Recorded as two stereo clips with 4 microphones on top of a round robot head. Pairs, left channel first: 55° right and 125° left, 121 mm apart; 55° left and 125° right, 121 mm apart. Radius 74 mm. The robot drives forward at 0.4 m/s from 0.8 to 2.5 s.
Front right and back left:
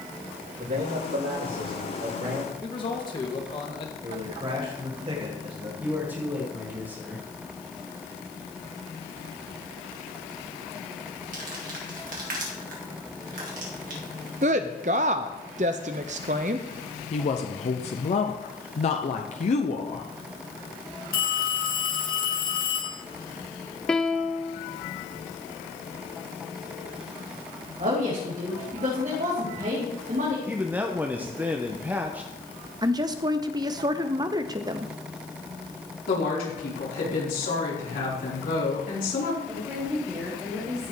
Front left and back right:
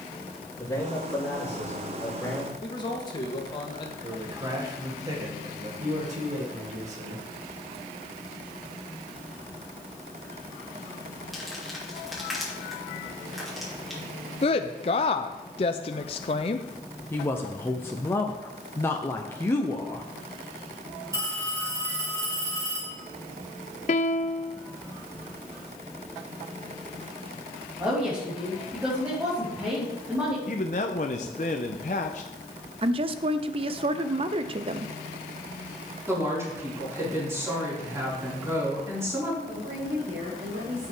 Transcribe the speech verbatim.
The name of the man. We resolved to upon a... There was a crash from the ticket. You are too late, my dear sir. Good God! Destin exclaimed. He wasn't a wholesome lover. Not like you are. Oh, yes, we do. Because if it wasn't paid, the money... Even that one is thin and patched. I'm just going to be a sort of mother to them. The larger people had been sorry to have them go, and some of them...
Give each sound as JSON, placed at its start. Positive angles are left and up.
{"t": 0.6, "sound": "a man speaking", "azimuth_deg": 120, "distance_m": 5.0}
{"t": 2.6, "sound": "a man speaking", "azimuth_deg": 0, "distance_m": 1.6}
{"t": 4.0, "sound": "a man speaking", "azimuth_deg": 175, "distance_m": 3.0}
{"t": 5.8, "sound": "a man speaking", "azimuth_deg": -160, "distance_m": 2.5}
{"t": 11.3, "sound": "crumpling", "azimuth_deg": 145, "distance_m": 3.0}
{"t": 14.4, "sound": "a woman speaking", "azimuth_deg": 100, "distance_m": 0.5}
{"t": 17.1, "sound": "a woman speaking", "azimuth_deg": -20, "distance_m": 0.9}
{"t": 21.1, "sound": "a phone ringing", "azimuth_deg": -60, "distance_m": 3.5}
{"t": 23.9, "sound": "a piano", "azimuth_deg": 30, "distance_m": 0.5}
{"t": 27.8, "sound": "a woman speaking", "azimuth_deg": 155, "distance_m": 4.5}
{"t": 30.5, "sound": "a man speaking", "azimuth_deg": 55, "distance_m": 0.7}
{"t": 32.8, "sound": "a woman speaking", "azimuth_deg": -175, "distance_m": 0.7}
{"t": 36.1, "sound": "a woman speaking", "azimuth_deg": -55, "distance_m": 5.0}
{"t": 39.5, "sound": "a woman speaking", "azimuth_deg": -160, "distance_m": 2.5}